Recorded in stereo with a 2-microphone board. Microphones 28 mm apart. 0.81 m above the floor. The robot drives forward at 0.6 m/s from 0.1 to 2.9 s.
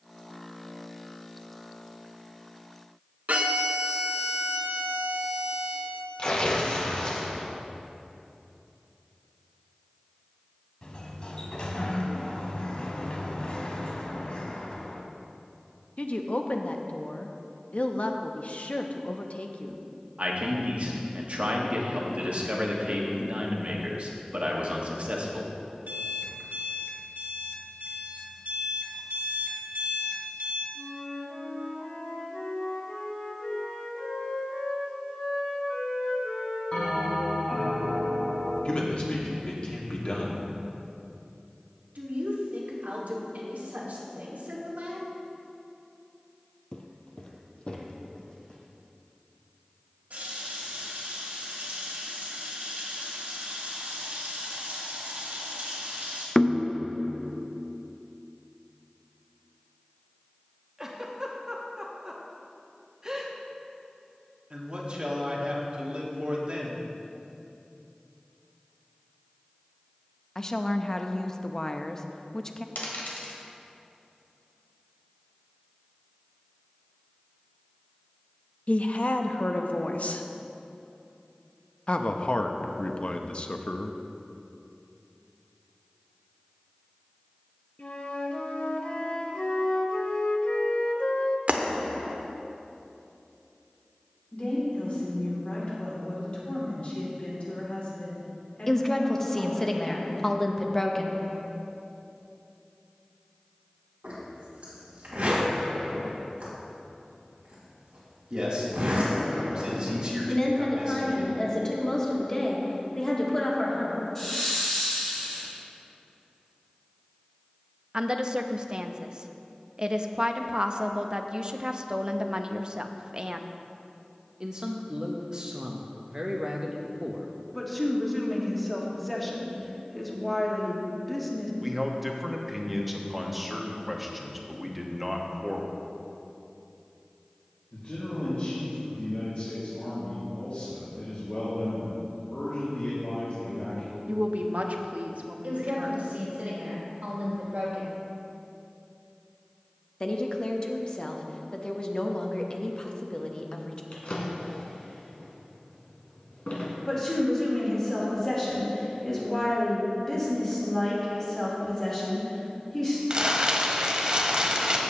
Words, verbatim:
Should you open that door, ill luck will be sure to overtake you. I came east and tried to get help to discover the cave of the diamond makers, but I was unsuccessful. Humanly speaking, it can be done. Do you think I'll do any such thing? Said the lad. And what shall I have to live for then? I shall learn how to use the wires, which can. He had heard a voice. Have a heart, replied the sufferer. Dame Ilse knew right well what a torment she had been to her husband, It and was dreadful to see him sitting there, all limp and broken. Yes, sometimes it is easier to And then pick up had a time, and as it took most of the day, we had to put off our hunt. Under the circumstances, it is quite impossible that you should have stolen the money yourself, and In some limp son, very ragged and poor. But soon resuming his self-possession, his wily business. We held different opinions upon certain questions, but we did not quarrel. The General-in-Chief of the United States Army also, it is well known, urgently advised the evacuation. You will be much pleased when we It was return. dreadful to see him sitting there, all limp and broken. Then he declared to himself that there was no longer any possibility of returning. But soon resuming his self-possession, his wily, business-like self-possession, he...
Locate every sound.
3.3 s a violin: 70° right (ahead or behind), 1.6 m
6.2 s tearing paper: 35° left (ahead or behind), 1.3 m
10.8 s a sliding door: 35° left (ahead or behind), 1.0 m
16.0 s a woman speaking: 55° left (ahead or behind), 0.6 m
20.2 s a man speaking: 55° right (ahead or behind), 1.3 m
25.9 s an alarm clock: 90° right, 2.5 m
30.8 s a flute: 65° left (ahead or behind), 2 m
36.7 s a bell: 50° left (ahead or behind), 3 m
38.6 s a man speaking: 40° left (ahead or behind), 1.9 m
42.0 s a woman speaking: 70° right (ahead or behind), 1.8 m
46.7 s footsteps: 30° left (ahead or behind), 0.9 m; by 48.6 s 40° left (ahead or behind), 2 m
50.1 s a running tap: 70° right (ahead or behind), 2.5 m
56.4 s knocking: 20° left (ahead or behind), 0.7 m
60.8 s a giggle: 25° right (ahead or behind), 1.0 m
64.5 s a man speaking: 35° right (ahead or behind), 1.5 m
70.3 s a woman speaking: 20° left (ahead or behind), 0.5 m
72.8 s a dropped coin: 80° left, 1.7 m
78.7 s a woman speaking: 55° left (ahead or behind), 0.6 m
81.9 s a man speaking: 40° left (ahead or behind), 0.5 m
87.8 s a flute: 50° left (ahead or behind), 0.7 m
91.5 s breaking glass: 65° right (ahead or behind), 0.8 m
94.3 s a woman speaking: 55° left (ahead or behind), 2.5 m
98.7 s a woman speaking: 15° left (ahead or behind), 0.7 m
104.0 s a zipper: 50° right (ahead or behind), 3 m
108.3 s a man speaking: 30° right (ahead or behind), 2.5 m
110.3 s a woman speaking: 20° left (ahead or behind), 1.7 m
114.2 s a hiss: 20° left (ahead or behind), 3 m
117.9 s a woman speaking: 30° right (ahead or behind), 0.5 m
124.4 s a man speaking: 30° right (ahead or behind), 0.6 m
127.5 s a woman speaking: centre (ahead or behind), 1.3 m
131.6 s a man speaking: 10° right (ahead or behind), 1.0 m
137.7 s a man speaking: 45° left (ahead or behind), 2.5 m
144.1 s a woman speaking: 60° right (ahead or behind), 0.8 m
145.4 s a woman speaking: 70° right (ahead or behind), 3 m
150.0 s a woman speaking: 30° left (ahead or behind), 0.8 m
153.9 s a drawer: 55° left (ahead or behind), 2.0 m
156.8 s a woman speaking: 25° left (ahead or behind), 3 m
163.1 s crumpling: 35° right (ahead or behind), 0.9 m